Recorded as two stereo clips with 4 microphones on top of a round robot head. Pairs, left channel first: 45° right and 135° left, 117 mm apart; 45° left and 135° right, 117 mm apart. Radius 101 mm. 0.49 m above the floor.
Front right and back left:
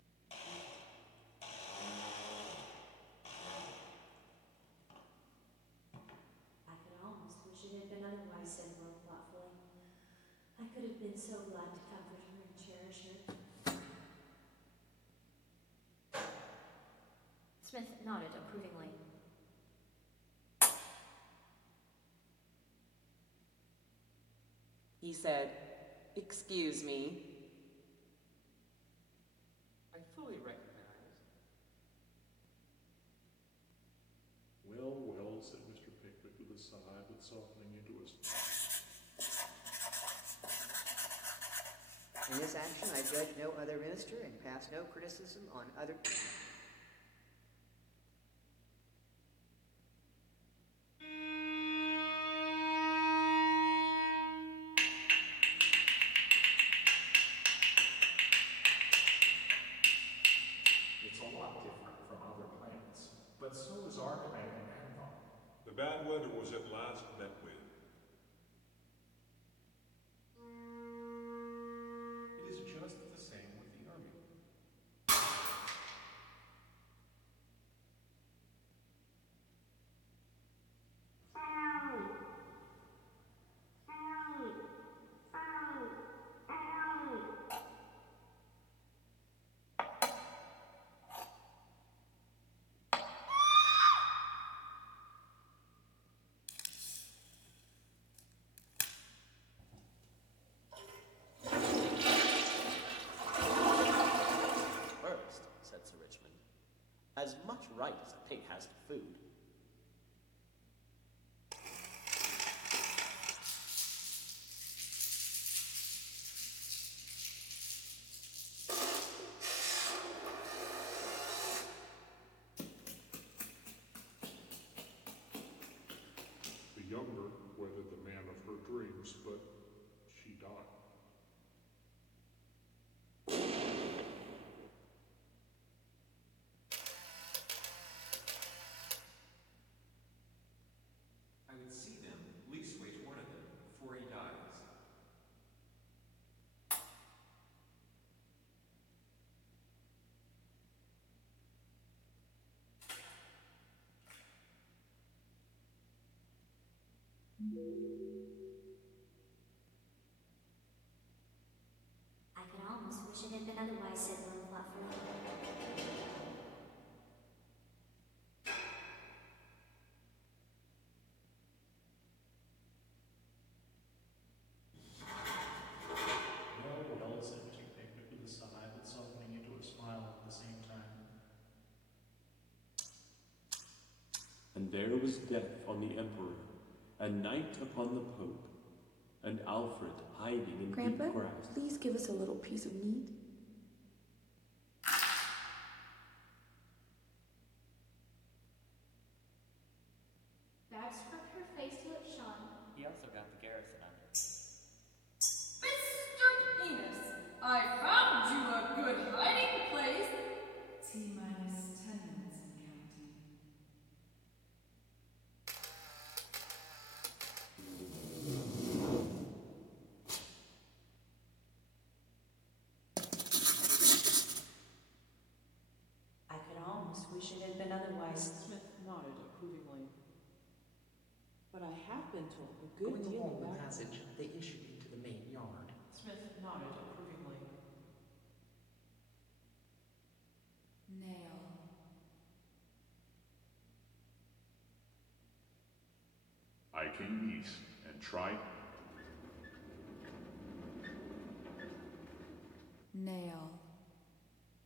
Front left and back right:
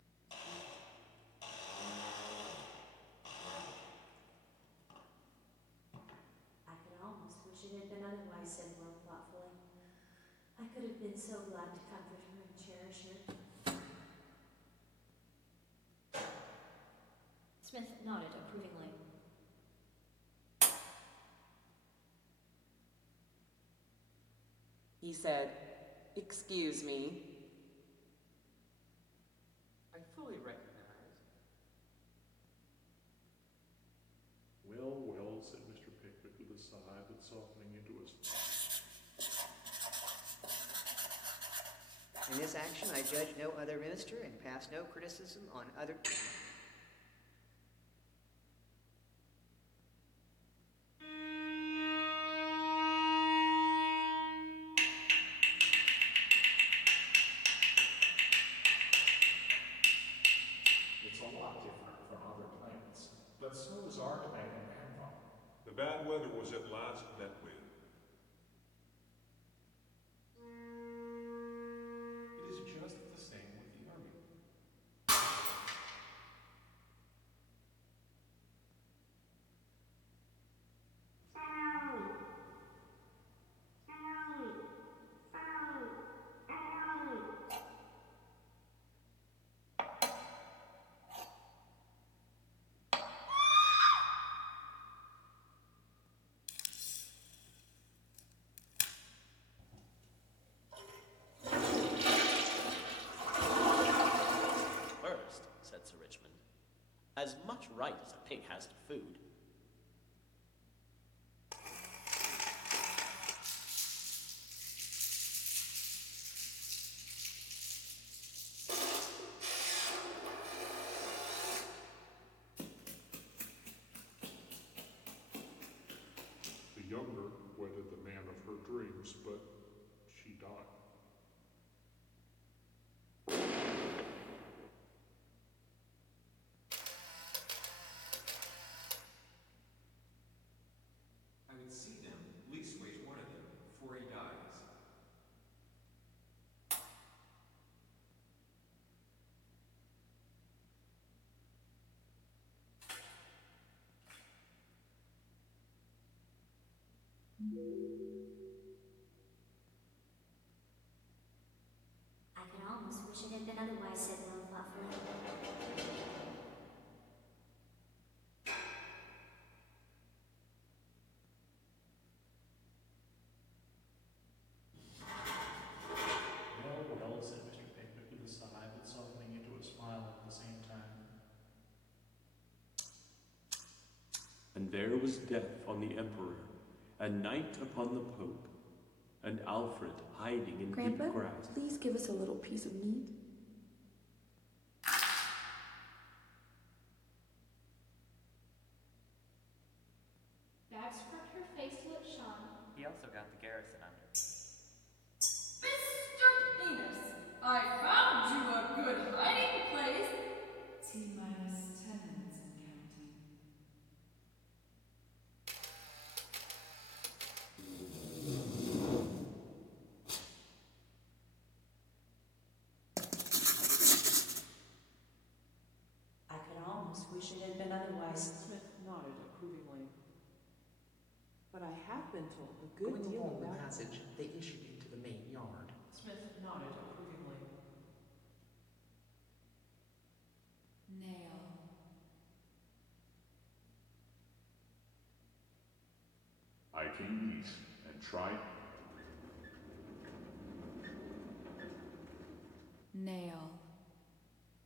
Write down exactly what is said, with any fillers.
I could almost wish it had been otherwise, said Will thoughtfully. I could have been so glad to comfort her and cherish her. Smith nodded approvingly. He said, "Excuse me." I fully recognize. Well, well, said Mister Pickwick with a sigh, but softening into a smile. In this action, I judge no other minister and pass no criticism on other... But so is our planet Anvar. The bad weather was at last met with. It is just the same with the army. As much right as a pig has to food. The younger weathered the man of her dreams, but she died. I would see them, leastways one of them, before he dies. I could almost wish it had been otherwise, said Will thoughtfully. Said Mister Pickwick with a sigh, but softening into a smile at the same time. And there was death on the Emperor, and night upon the Pope, and Alfred hiding in Grandpa, deep grass. Please give us a little piece of meat. Dad scrubbed her face till it shone. He also got the garrison under. I found you a good hiding place! T minus ten minutes and counting. I could almost wish it had been otherwise. Smith nodded approvingly. But I have been told a good Going deal along about the passage, they issued into the main yard. Smith nodded approvingly. Nail. I came east and tried. Nail.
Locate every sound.
0.3 s a blender: 10° right, 1.7 m
6.7 s a woman speaking: 150° left, 3 m
13.3 s a drawer: 95° right, 0.8 m
16.1 s a gunshot: 145° right, 1.7 m
17.6 s a woman speaking: 115° right, 1.9 m
20.6 s a pop: 115° right, 0.6 m
25.0 s a woman speaking: straight behind, 0.9 m
29.9 s a man speaking: straight behind, 2.0 m
34.6 s a man speaking: 65° right, 1.1 m
38.2 s writing: 105° right, 0.8 m
42.3 s a man speaking: 140° left, 1.0 m
46.0 s a thud: 175° right, 5 m
51.0 s a violin: 25° right, 5 m
54.8 s a clap: 145° right, 1.5 m
61.0 s a man speaking: 105° right, 5.5 m
65.7 s a man speaking: 35° right, 2.0 m
70.3 s a flute: 145° right, 5.5 m
72.4 s a man speaking: 155° right, 2.5 m
75.1 s breaking glass: 170° left, 4.5 m
81.2 s a cat meowing: 110° right, 4 m
87.5 s cutlery clinking: 115° right, 0.9 m
93.3 s a scream: 165° right, 2.5 m
96.5 s tape being pulled: 30° left, 0.7 m
99.6 s a toilet flushing: 175° right, 1.1 m
105.0 s a man speaking: 130° left, 0.9 m
111.5 s a dropped coin: 150° left, 0.6 m
113.4 s crumpling: 100° right, 4 m
118.7 s a camera shutter: 160° right, 1.5 m
122.6 s running footsteps: 60° right, 1.0 m; by 126.6 s 125° right, 4 m
126.8 s a man speaking: 55° right, 2 m
133.3 s an explosion: 150° left, 0.7 m
136.7 s a camera shutter: 175° left, 0.8 m
141.5 s a man speaking: 150° right, 4 m
146.7 s a pop: 120° right, 0.9 m
152.8 s crushing: 55° right, 5 m
157.4 s an alarm: 90° right, 5.5 m
162.3 s a woman speaking: 155° right, 5.5 m
164.7 s knocking: 65° right, 7.5 m
168.5 s dishes clattering: 95° right, 5 m
174.7 s writing: 80° right, 4.5 m
176.5 s a man speaking: 60° right, 4 m
182.8 s ticking: 175° right, 0.7 m
184.6 s a man speaking: 55° right, 0.9 m
190.7 s a woman speaking: 175° left, 1.0 m
194.8 s crushing: 50° right, 3 m
200.7 s a woman speaking: 105° right, 6.5 m
202.8 s a man speaking: 140° left, 1.2 m
204.1 s hammering: 60° right, 5 m
205.6 s a shout: 130° right, 7.5 m
210.8 s a woman speaking: 140° right, 7 m
215.5 s a camera shutter: 160° right, 0.9 m
217.6 s tape being pulled: 5° left, 1.4 m
223.0 s writing: 170° left, 0.7 m
226.3 s a woman speaking: 10° right, 1.4 m
228.4 s a woman speaking: 75° right, 1.2 m
231.5 s a woman speaking: 160° left, 1.0 m
232.8 s a man speaking: 50° right, 2.5 m
235.9 s a woman speaking: 155° right, 5 m
240.9 s a woman speaking: 110° right, 6.5 m
246.7 s a man speaking: 140° right, 1.4 m
248.5 s a sliding door: 100° right, 0.9 m
252.9 s a woman speaking: 65° right, 0.7 m